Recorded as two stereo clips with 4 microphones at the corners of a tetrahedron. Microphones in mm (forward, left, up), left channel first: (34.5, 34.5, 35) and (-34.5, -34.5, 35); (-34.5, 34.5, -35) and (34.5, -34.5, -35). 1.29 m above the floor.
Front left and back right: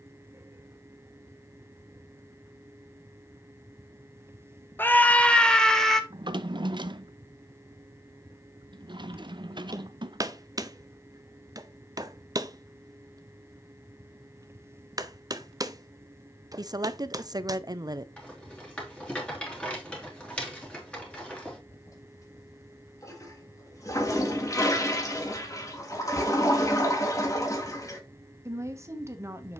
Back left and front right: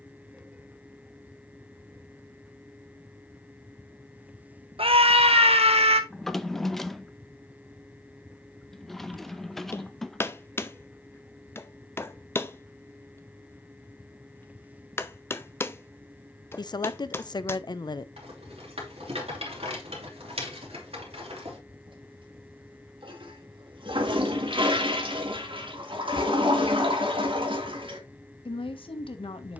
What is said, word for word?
He selected a cigarette and lit it. Finlayson did not know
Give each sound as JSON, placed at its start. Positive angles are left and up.
{"t": 4.8, "sound": "a scream", "azimuth_deg": -25, "distance_m": 0.9}
{"t": 6.1, "sound": "a drawer", "azimuth_deg": -140, "distance_m": 0.5}
{"t": 9.7, "sound": "hammering", "azimuth_deg": -165, "distance_m": 0.6}
{"t": 16.6, "sound": "a woman speaking", "azimuth_deg": 175, "distance_m": 0.5}
{"t": 18.2, "sound": "a rattle", "azimuth_deg": -35, "distance_m": 3.0}
{"t": 21.7, "sound": "a toilet flushing", "azimuth_deg": -10, "distance_m": 1.5}
{"t": 28.4, "sound": "a woman speaking", "azimuth_deg": 165, "distance_m": 1.1}